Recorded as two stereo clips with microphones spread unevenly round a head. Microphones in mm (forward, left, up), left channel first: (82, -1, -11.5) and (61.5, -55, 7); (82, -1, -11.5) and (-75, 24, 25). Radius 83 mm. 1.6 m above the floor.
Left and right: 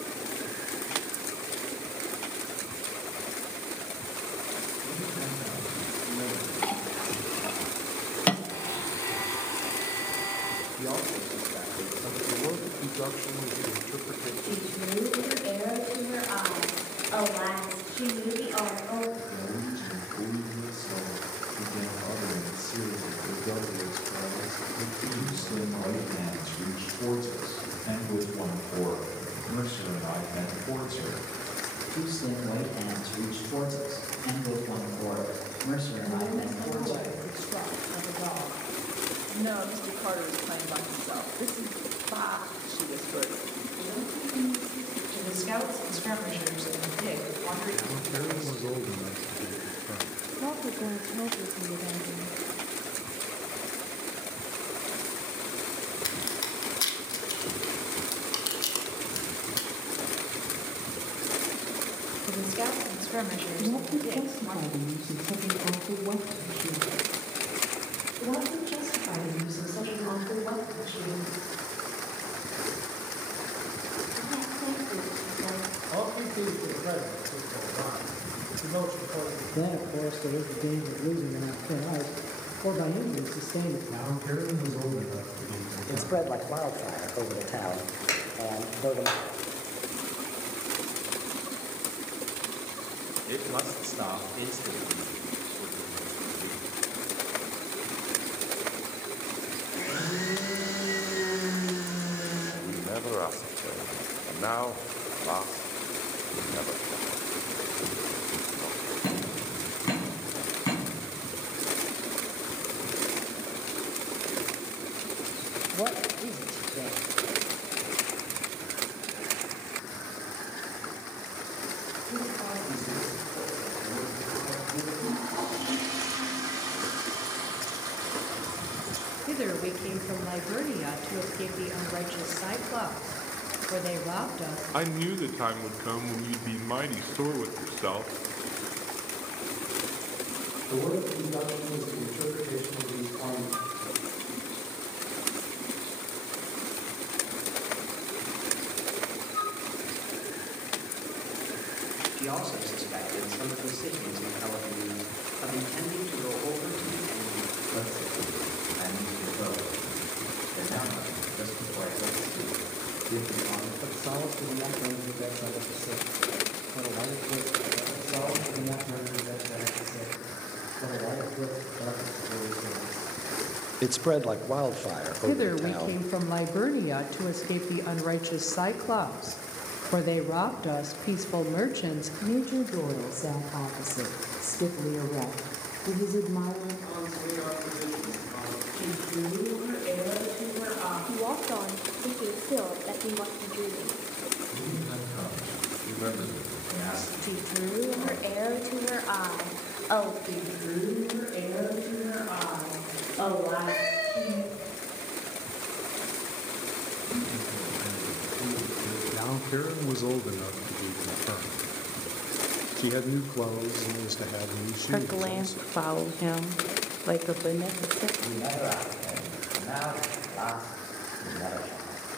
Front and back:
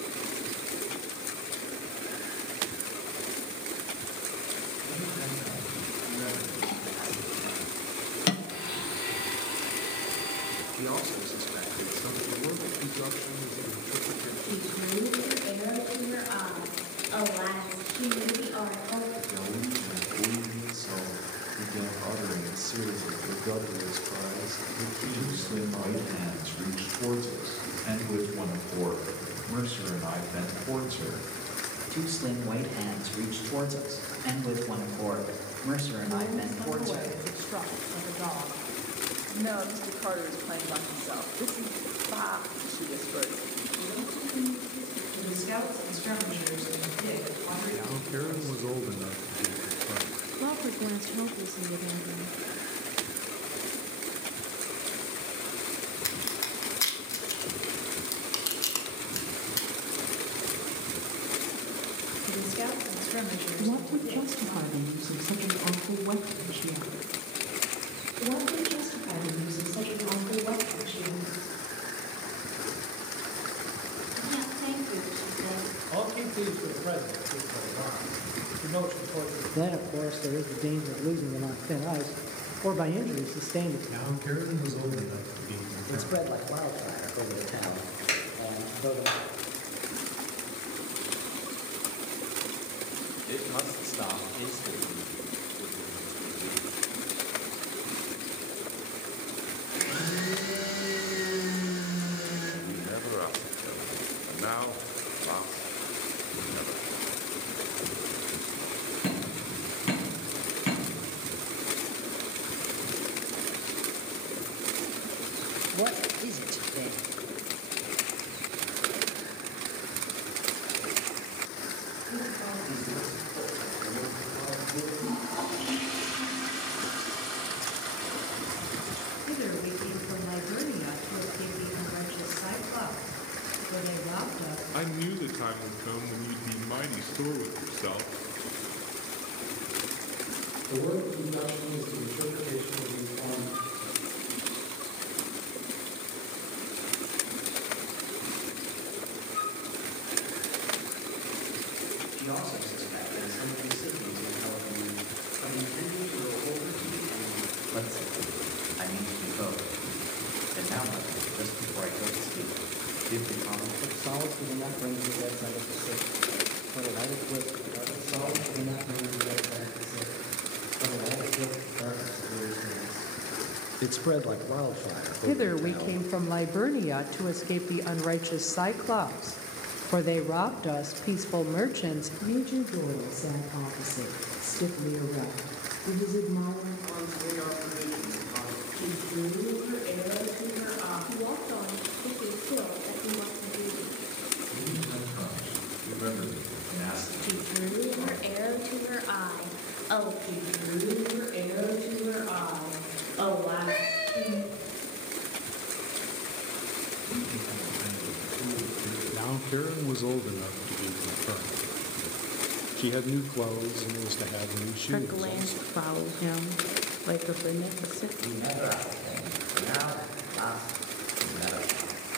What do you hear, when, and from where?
4.8 s a man speaking: 10° right, 3.5 m
6.6 s a clink: 10° right, 0.6 m
8.5 s a blender: 25° left, 2.5 m
10.7 s a man speaking: 175° left, 1.0 m
12.3 s a man speaking: 10° left, 0.9 m
14.4 s a woman speaking: 15° left, 4 m
19.1 s a man speaking: 100° left, 1.3 m
25.1 s a man speaking: 90° left, 2.5 m
31.9 s a man speaking: 100° left, 2 m
36.0 s a woman speaking: 95° left, 1.5 m
39.3 s a woman speaking: 115° right, 0.8 m
43.8 s a woman speaking: straight ahead, 4.5 m
45.1 s a woman speaking: 25° right, 3.5 m
47.7 s a man speaking: 155° left, 0.5 m
50.4 s a woman speaking: 170° left, 0.5 m
56.0 s a crack: 70° left, 1.2 m
62.2 s a woman speaking: 50° right, 1.6 m
63.6 s a woman speaking: straight behind, 0.7 m
68.2 s a woman speaking: 60° left, 5.5 m
74.2 s a woman speaking: 170° right, 0.9 m
75.9 s a man speaking: 130° right, 1.2 m
79.5 s a man speaking: 90° left, 0.7 m
83.9 s a man speaking: 160° right, 1.1 m
85.9 s a man speaking: 15° left, 1.2 m
88.1 s a clap: 45° left, 3.5 m
93.3 s a man speaking: 90° right, 1.2 m
99.7 s a blender: 25° left, 4 m
102.6 s a man speaking: 20° left, 0.7 m
109.0 s hammering: 50° left, 4.5 m
115.7 s a man speaking: 170° left, 0.6 m
122.1 s a man speaking: 35° left, 4 m
125.0 s a toilet flushing: 100° right, 2.0 m
129.3 s a woman speaking: 30° right, 1.2 m
134.7 s a man speaking: 50° right, 0.6 m
140.7 s a man speaking: 35° left, 4.5 m
143.5 s a flute: 70° right, 3.5 m
149.3 s a flute: 50° left, 0.7 m
152.2 s a man speaking: 35° right, 2.5 m
157.7 s a man speaking: 80° left, 2 m
163.8 s a man speaking: 115° right, 0.7 m
167.9 s a man speaking: 90° left, 2.5 m
173.8 s a man speaking: 35° right, 0.6 m
175.3 s a woman speaking: 70° left, 0.5 m
182.2 s a woman speaking: 20° left, 0.8 m
186.8 s a man speaking: 70° left, 2.5 m
188.7 s a woman speaking: 20° right, 2.5 m
191.1 s a woman speaking: 50° right, 0.8 m
194.5 s a man speaking: 45° left, 4.5 m
197.2 s a woman speaking: 25° left, 1.1 m
200.2 s a woman speaking: 115° left, 2 m
203.4 s a cat meowing: 60° left, 1.8 m
207.1 s a man speaking: 50° right, 4 m
209.1 s a man speaking: 55° left, 0.5 m
214.9 s a woman speaking: 10° left, 0.5 m
218.2 s a man speaking: 150° left, 1.4 m